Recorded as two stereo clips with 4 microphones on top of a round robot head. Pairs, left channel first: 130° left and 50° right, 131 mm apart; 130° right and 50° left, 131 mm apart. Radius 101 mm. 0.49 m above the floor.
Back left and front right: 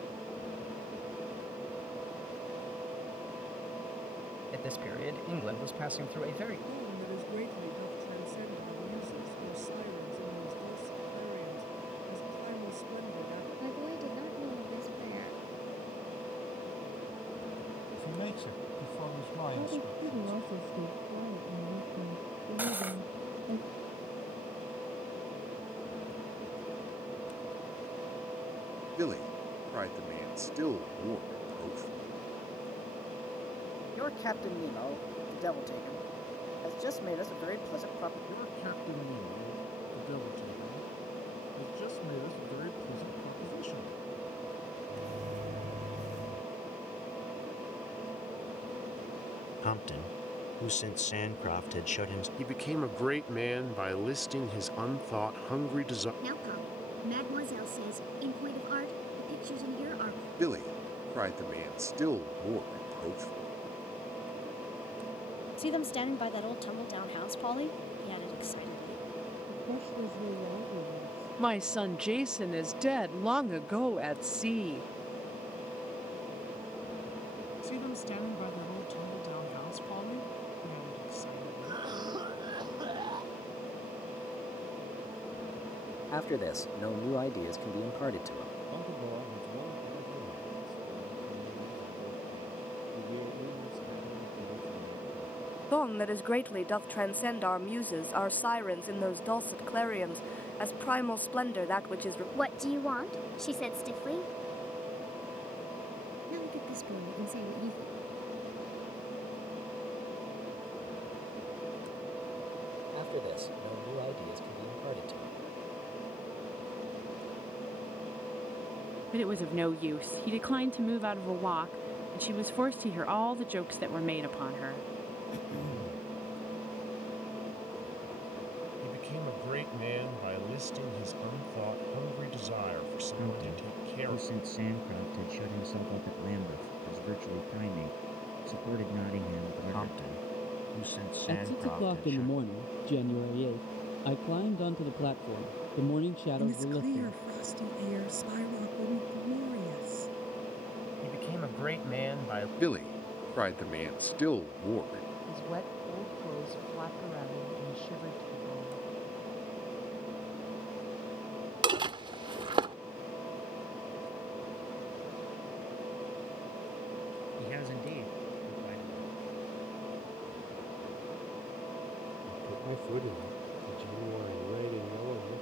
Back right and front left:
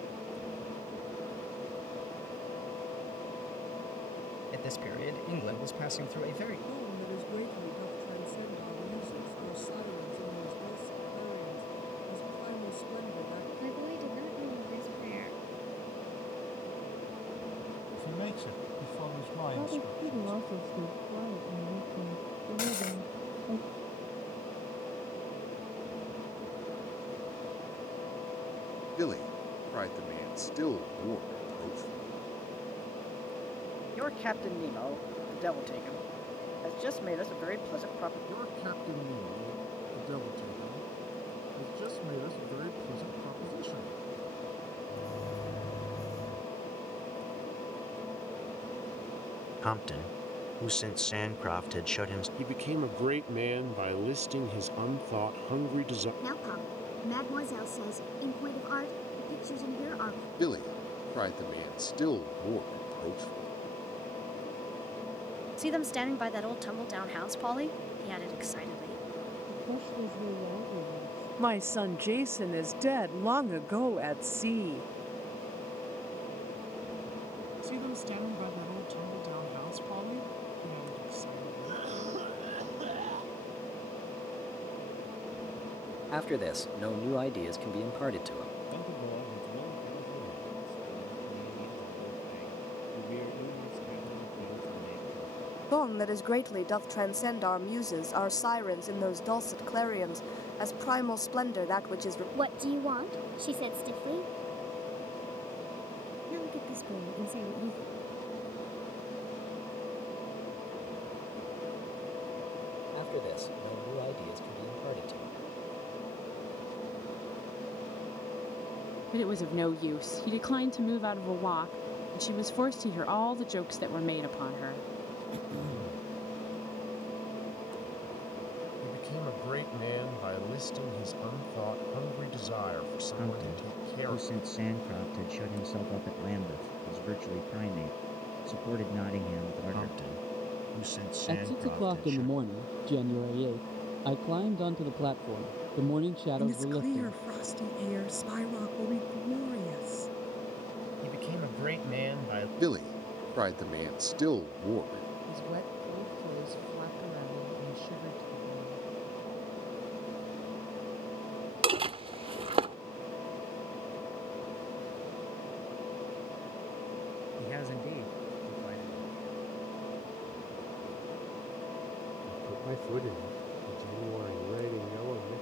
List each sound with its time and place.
4.5 s a man speaking: 125° right
6.7 s a woman speaking: 80° right
13.6 s a woman speaking: 15° left
18.0 s a man speaking: straight behind
19.6 s a woman speaking: 15° right
22.6 s cutlery clinking: 125° right
29.0 s a man speaking: 90° right
34.0 s a man speaking: 155° left
38.3 s a man speaking: 105° left
44.9 s a microwave: 70° right
49.6 s a man speaking: 145° left
52.4 s a man speaking: 40° left
56.2 s a woman speaking: 65° right
60.4 s a man speaking: 100° right
65.6 s a woman speaking: 135° left
69.5 s a woman speaking: straight ahead
71.4 s a woman speaking: 25° left
77.6 s a woman speaking: 90° left
81.6 s a cough: 10° left
86.1 s a man speaking: 140° left
88.7 s a man speaking: 105° right
95.7 s a woman speaking: 160° right
102.3 s a woman speaking: 50° left
106.3 s a woman speaking: 30° right
112.9 s a man speaking: 90° right
119.1 s a woman speaking: 110° right
125.3 s throat clearing: 95° left
128.8 s a man speaking: 75° right
133.2 s a man speaking: 40° right
139.7 s a man speaking: 55° left
141.3 s a man speaking: 105° left
146.4 s a woman speaking: 40° right
151.0 s a man speaking: 55° left
152.6 s a man speaking: 65° left
155.3 s a woman speaking: 50° left
161.6 s dishes clattering: 5° left
167.4 s a man speaking: 60° right
172.3 s a man speaking: 10° right